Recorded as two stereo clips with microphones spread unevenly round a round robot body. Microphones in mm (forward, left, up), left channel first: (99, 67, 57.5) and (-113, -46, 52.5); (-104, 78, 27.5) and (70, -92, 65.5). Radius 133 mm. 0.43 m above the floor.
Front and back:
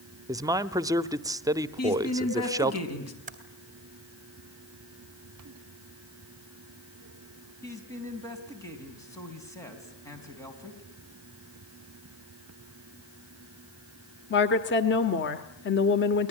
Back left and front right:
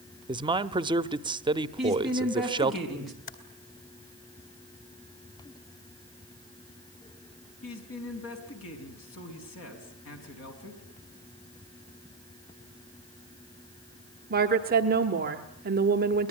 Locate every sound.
0.3 s a man speaking: 105° right, 0.8 m
1.8 s a man speaking: 45° left, 4.5 m
3.3 s typing on a keyboard: 155° left, 2.5 m
7.6 s a man speaking: 105° left, 4 m
14.3 s a woman speaking: 5° left, 1.2 m